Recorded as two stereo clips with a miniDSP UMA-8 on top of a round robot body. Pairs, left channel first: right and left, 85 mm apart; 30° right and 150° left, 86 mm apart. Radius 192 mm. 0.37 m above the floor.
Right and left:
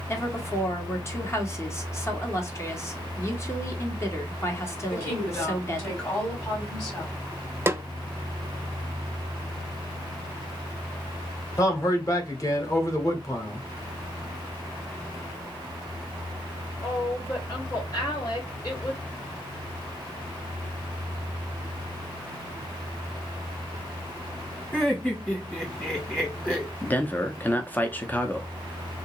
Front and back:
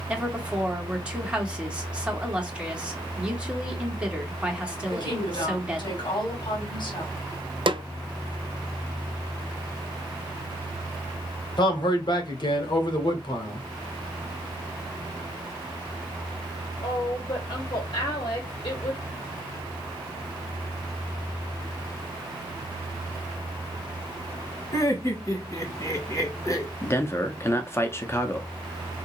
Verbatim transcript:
Never before were two houses so illustrious, mutually embittered by hostility so deadly. Take all upon himself. Tom hurried back again over the woodpile. Oh, but Uncle Alec, it would... Denver cannot fight Chicago.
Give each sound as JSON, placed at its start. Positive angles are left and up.
{"t": 0.1, "sound": "a woman speaking", "azimuth_deg": -135, "distance_m": 1.7}
{"t": 4.9, "sound": "a woman speaking", "azimuth_deg": -35, "distance_m": 2.5}
{"t": 7.7, "sound": "a snare drum", "azimuth_deg": 150, "distance_m": 0.5}
{"t": 11.6, "sound": "a man speaking", "azimuth_deg": -40, "distance_m": 1.6}
{"t": 16.8, "sound": "a woman speaking", "azimuth_deg": -45, "distance_m": 2.5}
{"t": 24.7, "sound": "laughter", "azimuth_deg": -20, "distance_m": 1.8}
{"t": 26.8, "sound": "a man speaking", "azimuth_deg": -45, "distance_m": 0.8}